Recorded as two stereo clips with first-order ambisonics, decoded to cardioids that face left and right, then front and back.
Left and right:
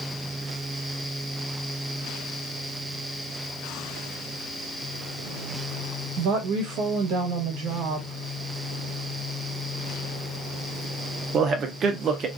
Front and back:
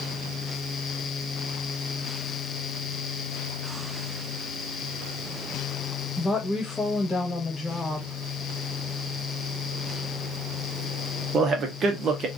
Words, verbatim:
But we've fallen down on the job. We'll have a good look at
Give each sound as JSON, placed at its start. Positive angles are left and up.
{"t": 6.2, "sound": "a woman speaking", "azimuth_deg": -75, "distance_m": 0.9}
{"t": 11.3, "sound": "a man speaking", "azimuth_deg": -135, "distance_m": 0.6}